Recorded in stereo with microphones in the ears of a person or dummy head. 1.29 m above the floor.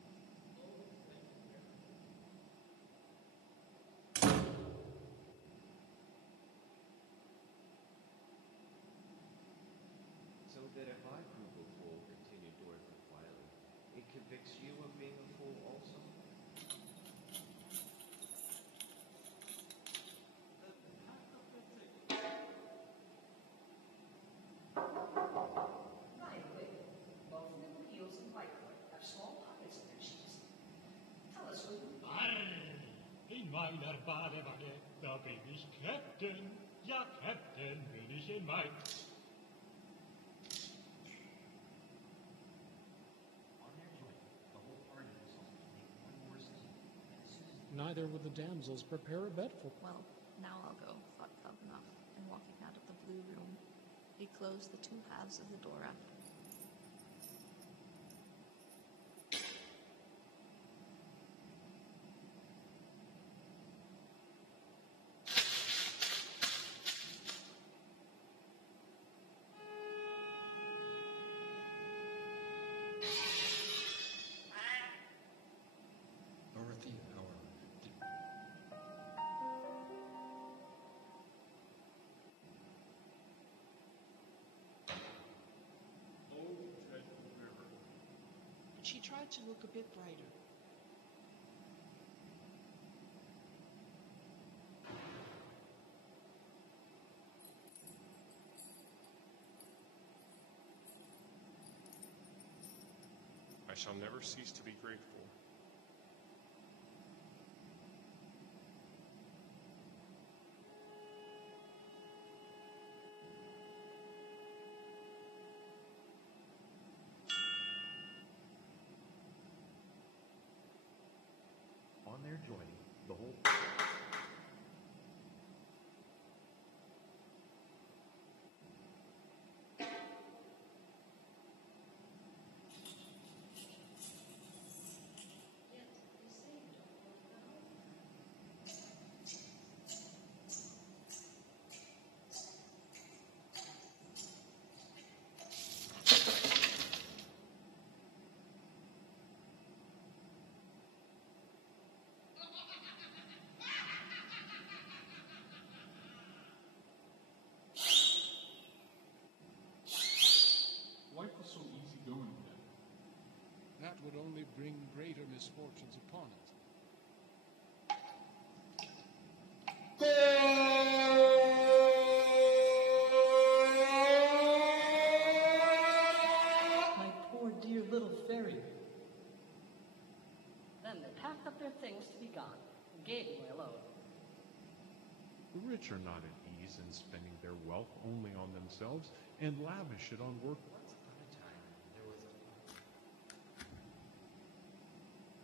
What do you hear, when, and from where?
0.6 s a man speaking: 45° left (ahead or behind), 6.5 m
4.2 s a door slam: 60° right (ahead or behind), 1.1 m
10.5 s a man speaking: 50° right (ahead or behind), 1.4 m
16.6 s keys jangling: 30° right (ahead or behind), 0.7 m
20.6 s a man speaking: 75° left (ahead or behind), 3 m
22.1 s a snare drum: 30° left (ahead or behind), 4 m
24.8 s knocking: 35° right (ahead or behind), 1.3 m
26.1 s a man speaking: 10° left (ahead or behind), 9 m
32.0 s singing: 30° left (ahead or behind), 0.9 m
38.8 s dripping: 70° right (ahead or behind), 2.5 m
41.0 s a finger snap: 20° left (ahead or behind), 9.5 m
43.6 s a man speaking: 15° left (ahead or behind), 2.5 m
47.7 s a man speaking: 25° right (ahead or behind), 0.5 m
49.8 s a woman speaking: 80° right, 1.1 m
56.2 s keys jangling: 45° right (ahead or behind), 1.0 m
59.3 s breaking glass: 30° left (ahead or behind), 7 m
65.3 s crumpling: 5° left (ahead or behind), 2.5 m
69.5 s a violin: 35° left (ahead or behind), 6.5 m
73.0 s breaking glass: 5° left (ahead or behind), 6 m
74.5 s a cat meowing: 40° right (ahead or behind), 1.1 m
76.5 s a man speaking: 80° right, 1.8 m
78.0 s a piano: 10° left (ahead or behind), 1.1 m
84.9 s a door slam: 20° right (ahead or behind), 5.5 m
86.3 s a man speaking: 70° left (ahead or behind), 2.0 m
88.8 s a woman speaking: 55° right (ahead or behind), 1.4 m
94.8 s an alarm: 80° left, 5.5 m
97.4 s keys jangling: 20° left (ahead or behind), 0.9 m
101.6 s keys jangling: 75° left (ahead or behind), 1.4 m
103.7 s a man speaking: 65° right (ahead or behind), 0.9 m
110.6 s a violin: 70° left (ahead or behind), 5 m
117.3 s a chime: centre (ahead or behind), 0.6 m
122.0 s a man speaking: 15° left (ahead or behind), 0.8 m
123.5 s a clap: 55° left (ahead or behind), 1.4 m
129.8 s a snare drum: 10° left (ahead or behind), 7 m
132.7 s keys jangling: 85° left, 8 m
135.7 s a woman speaking: 40° left (ahead or behind), 6 m
138.7 s dripping: 15° left (ahead or behind), 7 m
145.5 s an explosion: 55° right (ahead or behind), 1.6 m
152.4 s laughter: 50° left (ahead or behind), 4.5 m
157.8 s a siren: 10° right (ahead or behind), 8.5 m; by 160.6 s 15° right (ahead or behind), 7.5 m
161.1 s a man speaking: 30° right (ahead or behind), 1.7 m
163.8 s a man speaking: 50° right (ahead or behind), 0.7 m
167.9 s dripping: 40° right (ahead or behind), 3 m
170.0 s a shout: centre (ahead or behind), 2 m
177.0 s a man speaking: 30° right (ahead or behind), 2 m
180.8 s a man speaking: 5° right (ahead or behind), 1.9 m
185.5 s a man speaking: 65° right (ahead or behind), 0.6 m
190.7 s a man speaking: 60° right (ahead or behind), 5 m
192.7 s tearing paper: 70° left (ahead or behind), 1.1 m